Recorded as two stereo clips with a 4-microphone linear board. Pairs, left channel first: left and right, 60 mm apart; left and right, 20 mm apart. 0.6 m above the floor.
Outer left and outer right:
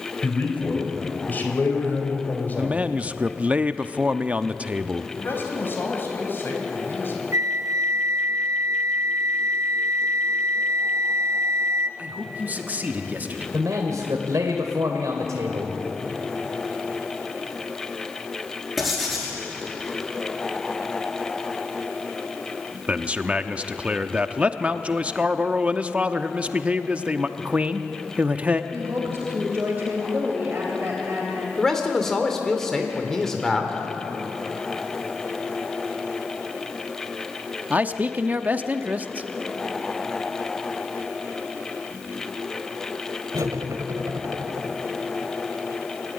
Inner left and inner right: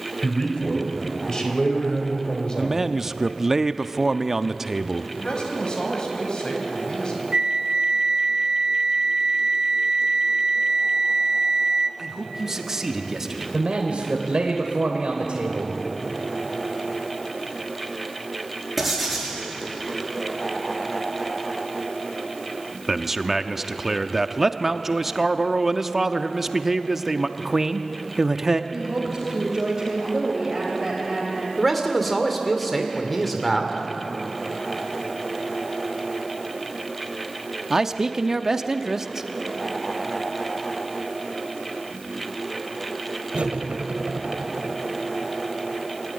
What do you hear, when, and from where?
0.2 s a man speaking: 30° left (ahead or behind), 3.5 m
2.6 s a man speaking: 20° right (ahead or behind), 0.5 m
5.2 s a man speaking: 35° left (ahead or behind), 4.5 m
7.3 s a flute: 60° right (ahead or behind), 1.0 m
12.0 s a man speaking: 25° right (ahead or behind), 1.3 m
13.5 s a man speaking: 65° right (ahead or behind), 2 m
18.8 s writing: centre (ahead or behind), 6.5 m
22.9 s a man speaking: 20° right (ahead or behind), 0.7 m
27.4 s a man speaking: 25° right (ahead or behind), 0.8 m
28.7 s a woman speaking: 25° right (ahead or behind), 3 m
31.6 s a man speaking: 5° left (ahead or behind), 1.9 m
37.7 s a man speaking: 25° right (ahead or behind), 0.8 m
43.3 s cutlery clinking: 65° right (ahead or behind), 1.7 m